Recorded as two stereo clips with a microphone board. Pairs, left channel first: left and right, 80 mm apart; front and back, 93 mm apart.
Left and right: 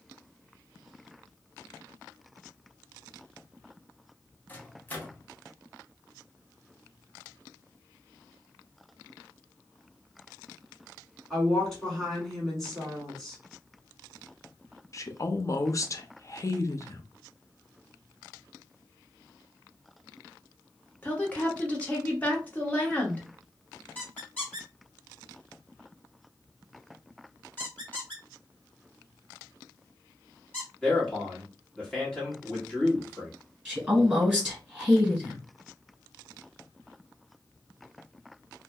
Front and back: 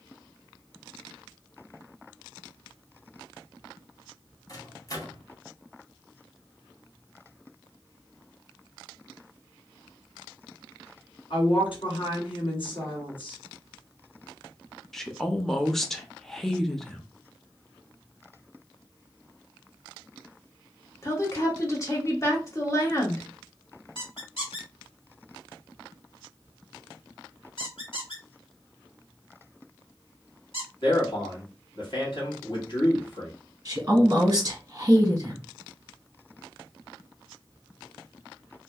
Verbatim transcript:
I walked behind him in silence. She almost hated him. Tell the captain to take me back to the land. Thereupon, the phantom withdrew from him. She almost hated him.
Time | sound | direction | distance
4.5 | a microwave | 30° left | 0.9 m
11.3 | a woman speaking | 5° left | 2 m
14.9 | a woman speaking | 85° left | 0.5 m
21.0 | a woman speaking | 30° left | 1.0 m
23.9 | a squeak | 20° left | 1.9 m
30.8 | a man speaking | 15° left | 1.5 m
33.6 | a woman speaking | 165° right | 1.1 m